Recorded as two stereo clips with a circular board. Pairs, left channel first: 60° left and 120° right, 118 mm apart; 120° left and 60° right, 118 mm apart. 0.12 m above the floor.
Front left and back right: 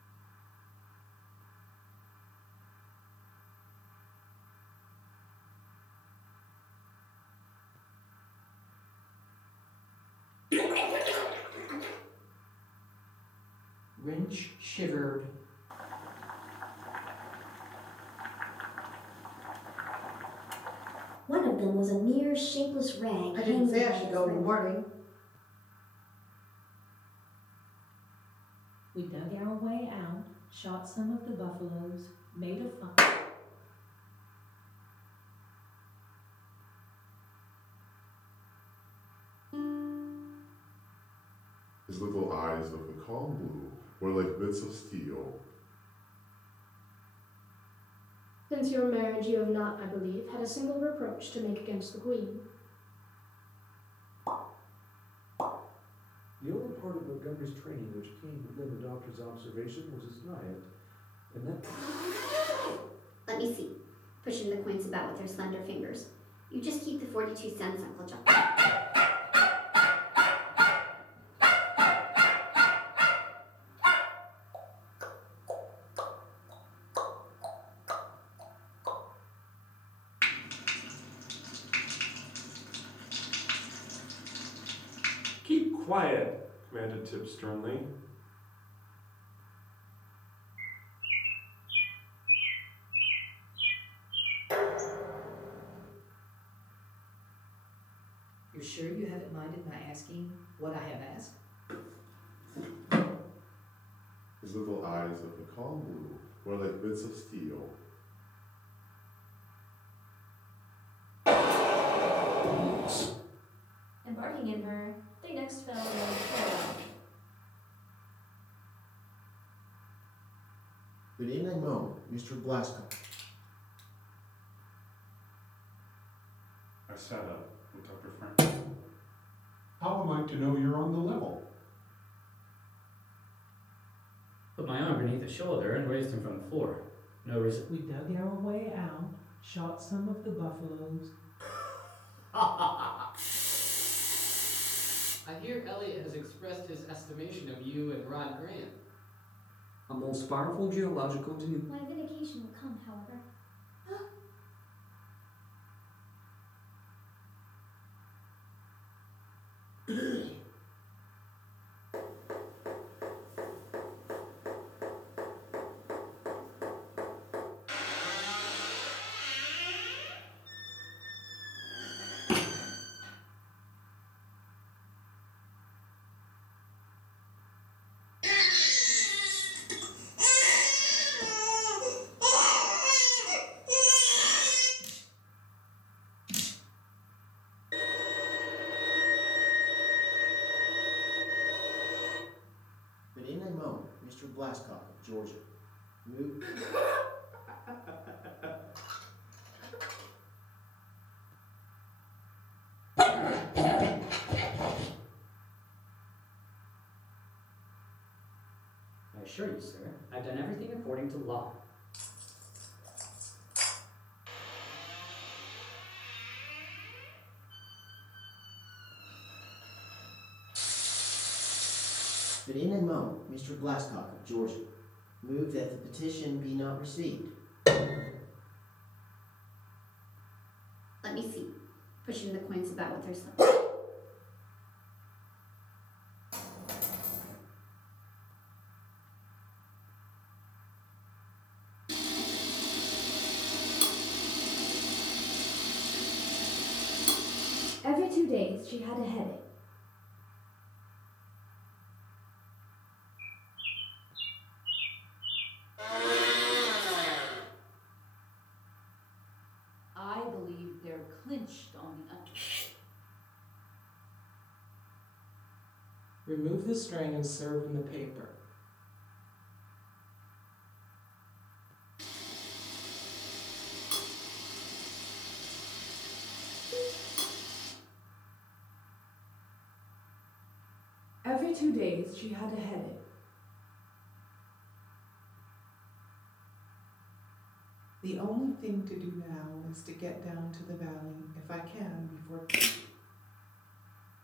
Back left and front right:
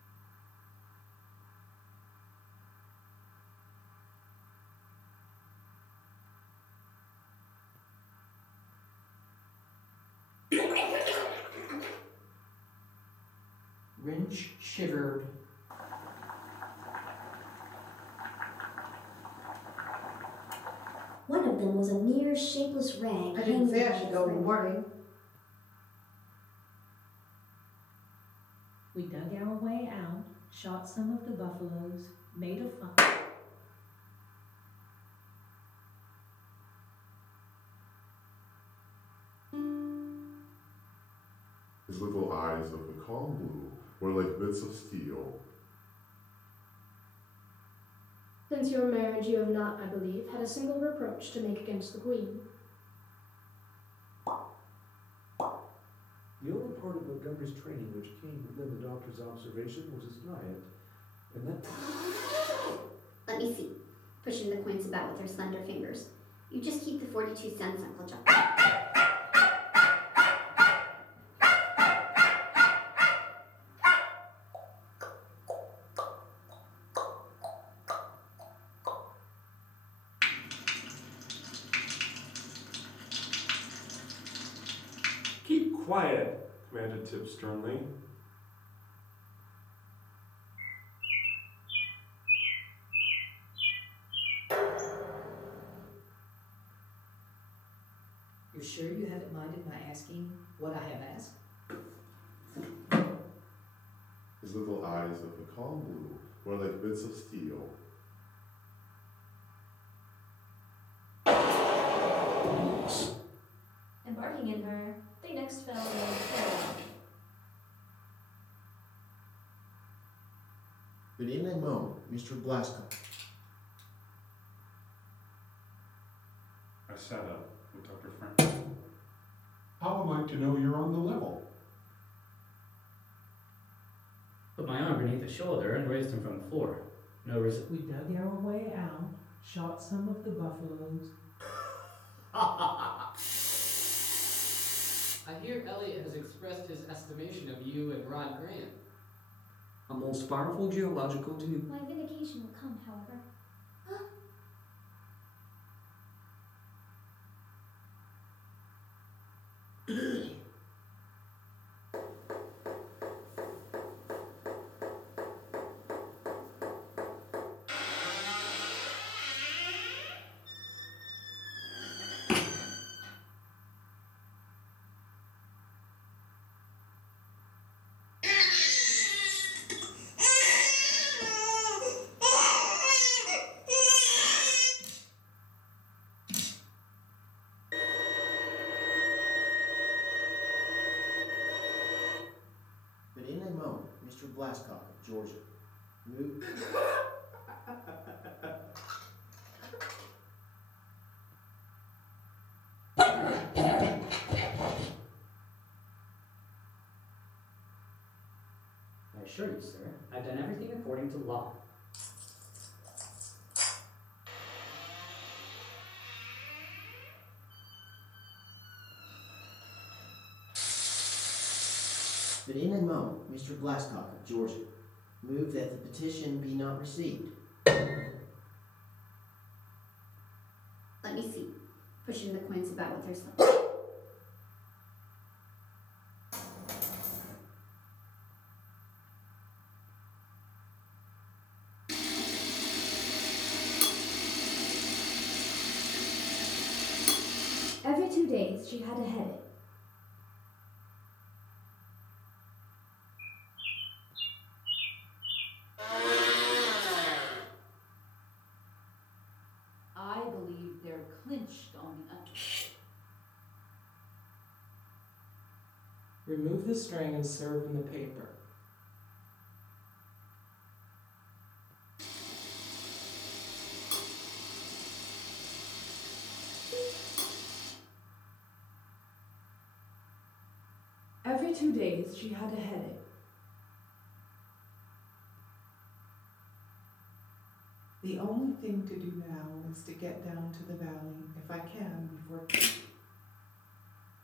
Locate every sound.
10.5 s a splash: 110° right, 1.4 m
14.0 s a woman speaking: 110° right, 1.9 m
15.7 s boiling: 150° left, 0.6 m
21.3 s a woman speaking: 130° left, 1.6 m
23.3 s a woman speaking: 30° right, 1.6 m
28.9 s a woman speaking: 135° right, 1.5 m
33.0 s a clap: 110° left, 0.8 m
39.5 s a guitar: 90° right, 0.9 m
41.9 s a man speaking: 165° left, 1.1 m
48.5 s a woman speaking: 130° right, 1.8 m
54.3 s a pop: 120° left, 1.0 m
56.4 s a man speaking: 90° right, 1.9 m
61.6 s a zipper: 20° right, 1.9 m
63.3 s a woman speaking: 175° left, 1.4 m
68.3 s a dog barking: 115° right, 0.9 m
74.5 s ticking: 110° right, 0.7 m
80.2 s frying: 30° left, 1.6 m
85.4 s a man speaking: 65° right, 1.1 m
90.6 s a bird: 110° left, 1.1 m
94.5 s dishes clattering: 80° right, 1.9 m
98.5 s a man speaking: 170° left, 1.6 m
101.7 s a drawer: 115° right, 1.0 m
104.4 s a man speaking: 155° right, 1.3 m
111.3 s a drill: 60° right, 1.8 m
114.0 s a woman speaking: 95° right, 1.8 m
115.7 s a sliding door: 75° right, 1.7 m
121.2 s a man speaking: 150° right, 1.5 m
122.9 s crushing: 35° right, 1.8 m
126.9 s a man speaking: 170° right, 1.5 m
128.4 s a thud: 85° right, 0.6 m
129.8 s a man speaking: 90° right, 2.0 m
134.6 s a man speaking: 175° right, 1.6 m
137.7 s a woman speaking: 15° right, 1.9 m
141.4 s laughter: 75° left, 1.1 m
143.1 s a running tap: 70° right, 0.9 m
145.2 s a man speaking: 120° left, 1.6 m
149.9 s a man speaking: 25° left, 1.3 m
151.7 s a woman speaking: 90° right, 2.0 m
153.8 s a gasp: 110° right, 1.2 m
159.9 s a cough: 30° left, 1.2 m
161.9 s dripping: 90° right, 1.2 m
167.7 s a squeak: 20° right, 1.9 m
172.3 s writing: 155° right, 1.2 m
178.2 s a baby crying: 160° right, 1.3 m
184.8 s dripping: 110° right, 0.5 m
187.7 s a violin: 115° right, 0.6 m
193.2 s a man speaking: 90° right, 1.2 m
196.4 s laughter: 170° left, 1.5 m
198.8 s a dropped coin: 160° right, 1.2 m
203.0 s a dog barking: 115° left, 0.8 m
209.1 s a man speaking: 30° right, 1.0 m
211.9 s tearing paper: 135° left, 1.0 m
214.3 s a squeak: 20° right, 1.0 m
220.6 s frying: 155° right, 1.9 m
222.5 s a man speaking: 25° right, 1.9 m
227.7 s a piano: 10° left, 0.6 m
231.0 s a woman speaking: 135° left, 1.1 m
233.4 s a dog barking: straight behind, 1.1 m
236.3 s a dropped coin: 85° right, 0.9 m
241.9 s a camera shutter: 150° right, 1.1 m
247.8 s a woman speaking: 20° right, 1.7 m
253.2 s a bird: 15° right, 1.1 m
255.8 s a blender: 80° right, 1.9 m
259.9 s a woman speaking: 155° left, 1.0 m
262.3 s cutlery clinking: 170° right, 0.8 m
266.3 s a woman speaking: 30° right, 1.4 m
272.0 s a camera shutter: 125° left, 1.9 m
276.7 s a cowbell: 30° right, 0.9 m
281.2 s a woman speaking: 170° right, 1.7 m
288.0 s a woman speaking: straight behind, 1.4 m
292.5 s chopping: 145° left, 0.5 m